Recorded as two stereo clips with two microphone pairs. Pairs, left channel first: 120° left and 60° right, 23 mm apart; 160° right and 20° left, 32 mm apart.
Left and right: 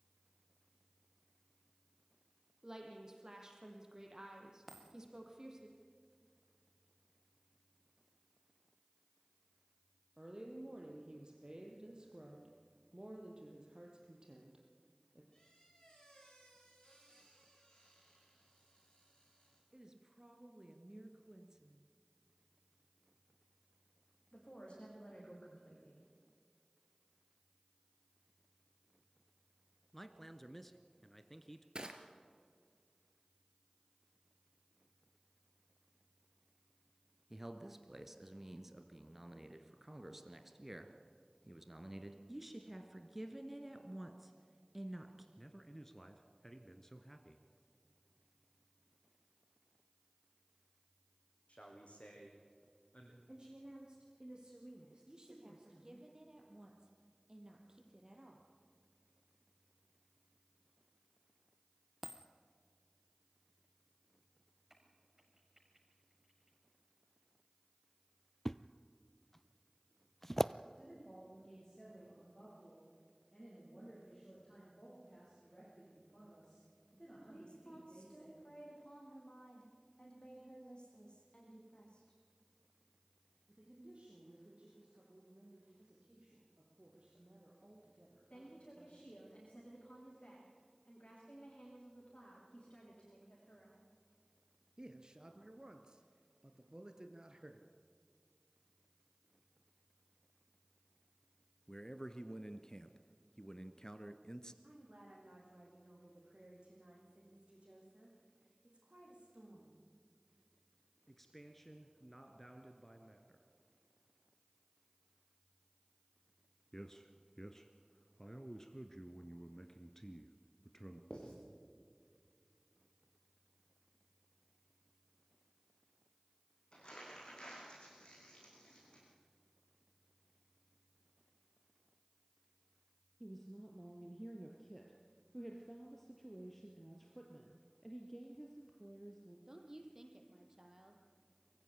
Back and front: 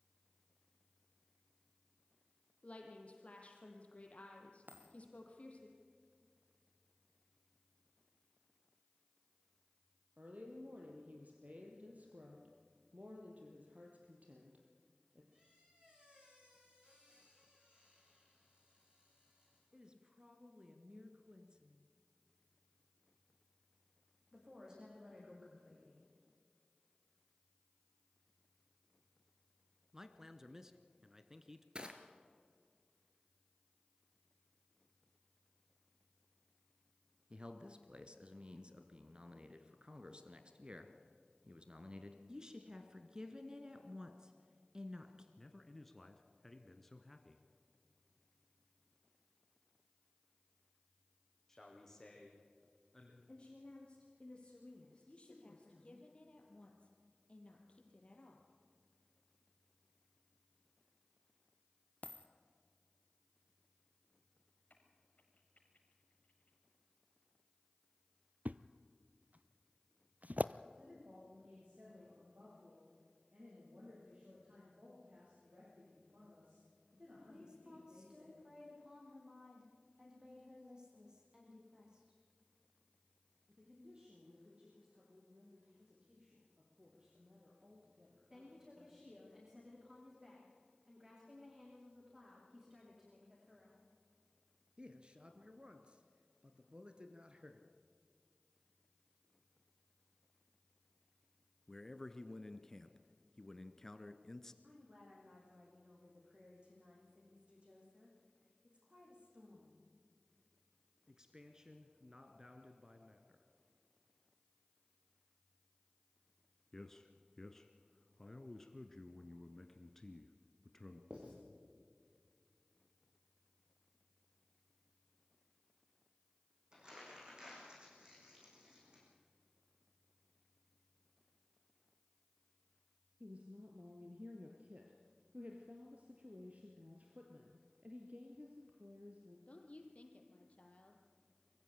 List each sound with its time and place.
2.6 s a woman speaking: 120° right, 3.5 m
4.7 s a dropped coin: 20° left, 3.5 m
10.2 s a woman speaking: 5° right, 3 m
15.3 s a squeak: 75° left, 6 m
19.7 s a woman speaking: 15° right, 1.9 m
24.3 s a woman speaking: 85° left, 7.5 m
29.9 s a man speaking: 70° left, 1.1 m
31.8 s crushing: 25° right, 1.7 m
37.3 s a man speaking: 15° left, 1.6 m
42.3 s a woman speaking: 25° left, 1.4 m
45.4 s a man speaking: 130° left, 1.3 m
51.5 s a man speaking: 125° left, 5.5 m
53.3 s a woman speaking: 105° right, 4 m
55.1 s a woman speaking: 115° right, 3.5 m
62.0 s a dropped coin: 130° right, 1.0 m
64.7 s a crack: 125° right, 6 m
68.5 s a thud: 50° left, 0.5 m
70.6 s a woman speaking: 55° left, 9.5 m
77.3 s a woman speaking: 85° left, 7 m
83.5 s a woman speaking: 30° right, 4.5 m
88.3 s a woman speaking: 95° left, 9.5 m
94.8 s a man speaking: 20° right, 1.5 m
101.7 s a man speaking: 135° left, 1.2 m
104.6 s a woman speaking: 30° right, 6.5 m
111.1 s a man speaking: 60° left, 1.3 m
116.7 s a man speaking: 140° left, 1.2 m
121.1 s writing: 70° left, 6 m
126.7 s crumpling: 80° left, 6.5 m
133.2 s a woman speaking: 45° left, 1.8 m
139.5 s a woman speaking: 120° right, 3 m